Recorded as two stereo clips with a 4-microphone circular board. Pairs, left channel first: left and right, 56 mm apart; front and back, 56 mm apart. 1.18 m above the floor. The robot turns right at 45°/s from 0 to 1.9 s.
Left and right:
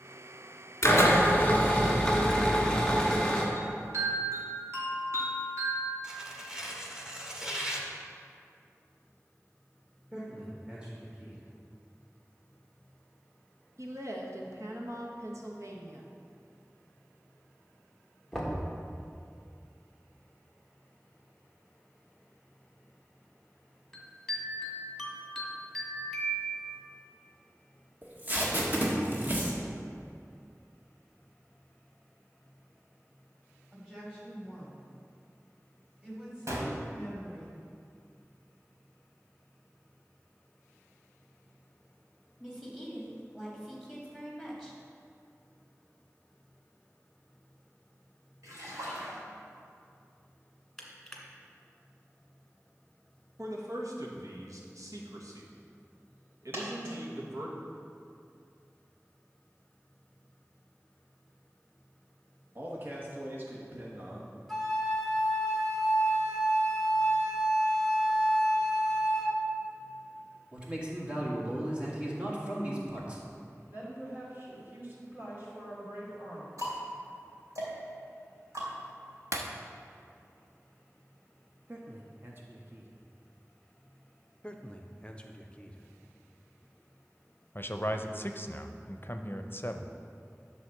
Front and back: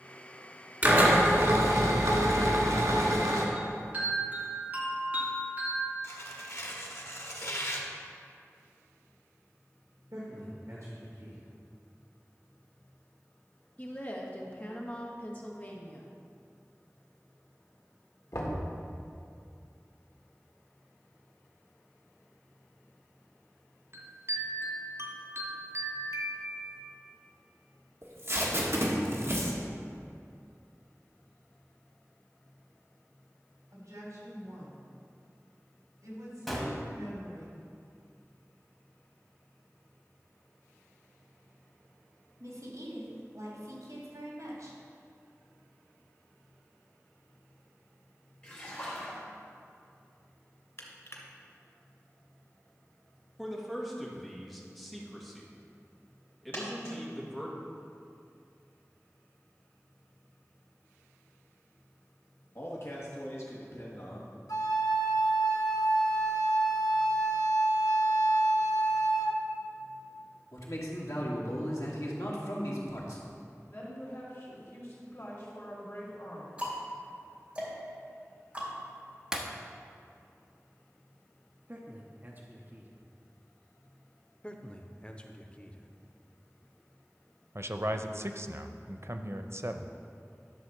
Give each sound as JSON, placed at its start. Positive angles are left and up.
{"t": 0.8, "sound": "a drill", "azimuth_deg": 125, "distance_m": 1.7}
{"t": 3.5, "sound": "a chime", "azimuth_deg": -120, "distance_m": 2.5}
{"t": 6.0, "sound": "tearing paper", "azimuth_deg": -15, "distance_m": 1.2}
{"t": 10.1, "sound": "a man speaking", "azimuth_deg": -160, "distance_m": 1.6}
{"t": 13.8, "sound": "a woman speaking", "azimuth_deg": -60, "distance_m": 1.2}
{"t": 18.3, "sound": "knocking", "azimuth_deg": 0, "distance_m": 1.6}
{"t": 23.9, "sound": "a chime", "azimuth_deg": 180, "distance_m": 1.8}
{"t": 28.0, "sound": "tape being pulled", "azimuth_deg": -145, "distance_m": 1.6}
{"t": 33.7, "sound": "a woman speaking", "azimuth_deg": -165, "distance_m": 3.5}
{"t": 36.5, "sound": "a gunshot", "azimuth_deg": -85, "distance_m": 1.6}
{"t": 42.4, "sound": "a woman speaking", "azimuth_deg": -170, "distance_m": 2.5}
{"t": 48.4, "sound": "a splash", "azimuth_deg": -70, "distance_m": 3.0}
{"t": 50.8, "sound": "crushing", "azimuth_deg": 5, "distance_m": 1.8}
{"t": 53.4, "sound": "a man speaking", "azimuth_deg": -90, "distance_m": 1.6}
{"t": 56.5, "sound": "a dropped coin", "azimuth_deg": -45, "distance_m": 3.0}
{"t": 62.5, "sound": "a man speaking", "azimuth_deg": -35, "distance_m": 1.2}
{"t": 64.5, "sound": "a flute", "azimuth_deg": 5, "distance_m": 1.0}
{"t": 70.5, "sound": "a man speaking", "azimuth_deg": -20, "distance_m": 1.9}
{"t": 73.7, "sound": "a woman speaking", "azimuth_deg": -40, "distance_m": 3.0}
{"t": 76.6, "sound": "ticking", "azimuth_deg": -115, "distance_m": 3.0}
{"t": 79.3, "sound": "breaking glass", "azimuth_deg": -105, "distance_m": 0.9}
{"t": 81.7, "sound": "a man speaking", "azimuth_deg": -130, "distance_m": 0.8}
{"t": 84.4, "sound": "a man speaking", "azimuth_deg": 45, "distance_m": 0.7}
{"t": 87.5, "sound": "a man speaking", "azimuth_deg": 140, "distance_m": 0.6}